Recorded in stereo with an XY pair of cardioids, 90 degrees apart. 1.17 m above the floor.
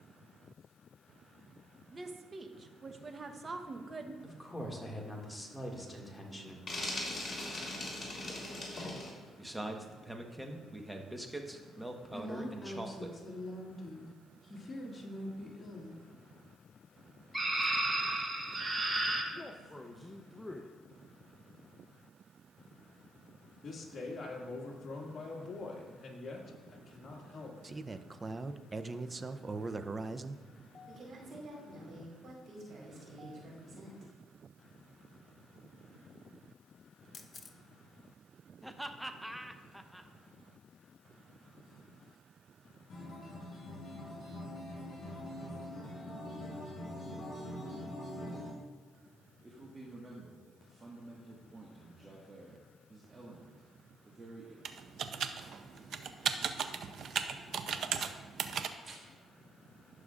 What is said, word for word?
This speech, which would have softened good... Of course, I had not the slightest intention. Besides the pemmican, we had biscuits, milk powder, and chocolate. He feared she might be ill. You're frozen through. This state I have overthrown by a boy, and yet I cannot help. See that cloud edging itself over the horizon? We cannot say definitely what these various states represent. It will be remembered that the fundamental point in Javert is element, the very...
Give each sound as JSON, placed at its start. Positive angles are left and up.
{"t": 1.9, "sound": "a woman speaking", "azimuth_deg": -35, "distance_m": 1.0}
{"t": 4.2, "sound": "a woman speaking", "azimuth_deg": 10, "distance_m": 2.0}
{"t": 6.7, "sound": "frying", "azimuth_deg": 35, "distance_m": 3.5}
{"t": 9.4, "sound": "a man speaking", "azimuth_deg": -10, "distance_m": 1.2}
{"t": 12.1, "sound": "a woman speaking", "azimuth_deg": 30, "distance_m": 2.5}
{"t": 17.3, "sound": "a scream", "azimuth_deg": -20, "distance_m": 3.0}
{"t": 19.3, "sound": "a man speaking", "azimuth_deg": 15, "distance_m": 0.7}
{"t": 23.6, "sound": "a man speaking", "azimuth_deg": 45, "distance_m": 2.0}
{"t": 27.6, "sound": "a man speaking", "azimuth_deg": -30, "distance_m": 0.6}
{"t": 30.9, "sound": "a woman speaking", "azimuth_deg": -60, "distance_m": 4.0}
{"t": 37.1, "sound": "a camera shutter", "azimuth_deg": 40, "distance_m": 0.7}
{"t": 38.6, "sound": "laughter", "azimuth_deg": -5, "distance_m": 0.8}
{"t": 42.9, "sound": "a guitar", "azimuth_deg": 50, "distance_m": 4.0}
{"t": 49.4, "sound": "a man speaking", "azimuth_deg": -30, "distance_m": 1.5}
{"t": 54.6, "sound": "typing on a keyboard", "azimuth_deg": -65, "distance_m": 0.6}
{"t": 58.8, "sound": "tearing paper", "azimuth_deg": -50, "distance_m": 2.0}